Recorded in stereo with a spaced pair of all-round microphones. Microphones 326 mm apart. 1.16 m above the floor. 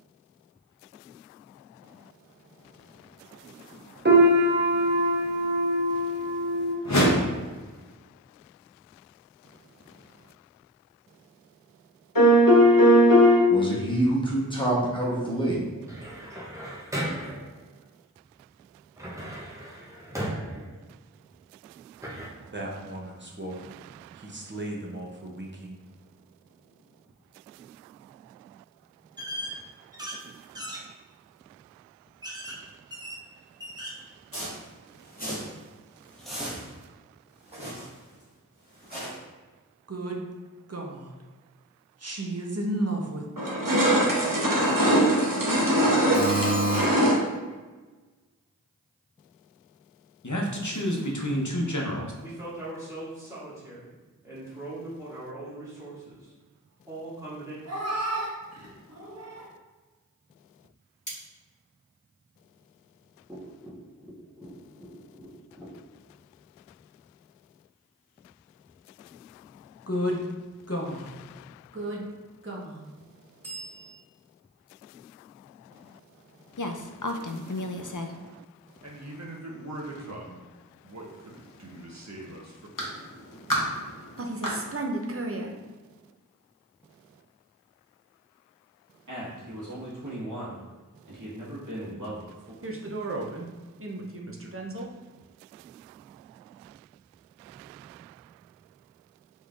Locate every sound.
4.0 s a piano: 30° right (ahead or behind), 0.7 m
6.8 s a whoosh: 55° left (ahead or behind), 0.8 m
12.2 s a piano: 80° left, 0.9 m
13.5 s a man speaking: 15° left (ahead or behind), 1.0 m
15.9 s a cupboard door: 10° right (ahead or behind), 0.7 m
22.5 s a man speaking: 35° right (ahead or behind), 0.8 m
29.2 s a squeak: 10° right (ahead or behind), 0.7 m
34.3 s footsteps: 40° left (ahead or behind), 1.5 m; by 39.2 s 30° right (ahead or behind), 3 m
39.9 s a woman speaking: 50° right (ahead or behind), 0.6 m
43.4 s crushing: 75° right (ahead or behind), 0.9 m
46.1 s a buzzer: 15° left (ahead or behind), 1.7 m
50.2 s a man speaking: 60° left (ahead or behind), 0.8 m
52.2 s a man speaking: 10° right (ahead or behind), 1.6 m
57.6 s a cat meowing: 50° right (ahead or behind), 0.8 m
61.1 s cutlery clinking: 65° left (ahead or behind), 1.2 m
63.3 s tapping: 5° left (ahead or behind), 1.1 m
69.9 s a woman speaking: 45° left (ahead or behind), 0.8 m
71.7 s a woman speaking: 40° right (ahead or behind), 0.9 m
73.4 s a bell: 5° left (ahead or behind), 1.7 m
76.6 s a woman speaking: 65° left (ahead or behind), 0.5 m
78.8 s a man speaking: 55° right (ahead or behind), 0.7 m
82.8 s a clap: 70° left (ahead or behind), 0.9 m
84.2 s a woman speaking: 45° right (ahead or behind), 0.6 m
89.1 s a man speaking: 65° right (ahead or behind), 1.6 m
92.6 s a woman speaking: 40° right (ahead or behind), 0.6 m